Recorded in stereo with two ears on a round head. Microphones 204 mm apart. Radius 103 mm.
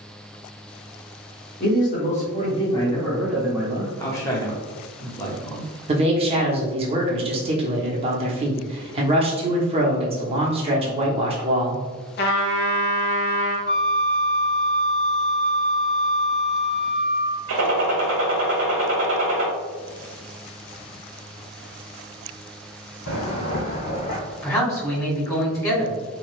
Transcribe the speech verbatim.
It is the most supporting thing I ever heard of in my life. How should I know? Replied Dawn. The vague shadows of these workers gesticulated about their feet and rushed to and fro against the long stretch of whitewashed wall. Perhaps we may be going together.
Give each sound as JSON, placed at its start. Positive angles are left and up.
{"t": 1.6, "sound": "a man speaking", "side_deg": 40, "distance_m": 1.3}
{"t": 4.0, "sound": "a man speaking", "side_deg": 15, "distance_m": 0.8}
{"t": 5.9, "sound": "a man speaking", "side_deg": -25, "distance_m": 0.8}
{"t": 12.2, "sound": "a trumpet", "side_deg": 50, "distance_m": 0.7}
{"t": 13.7, "sound": "a flute", "side_deg": 35, "distance_m": 0.6}
{"t": 17.5, "sound": "a gunshot", "side_deg": -65, "distance_m": 0.9}
{"t": 23.1, "sound": "footsteps", "side_deg": 65, "distance_m": 1.3}
{"t": 24.4, "sound": "a man speaking", "side_deg": 15, "distance_m": 1.9}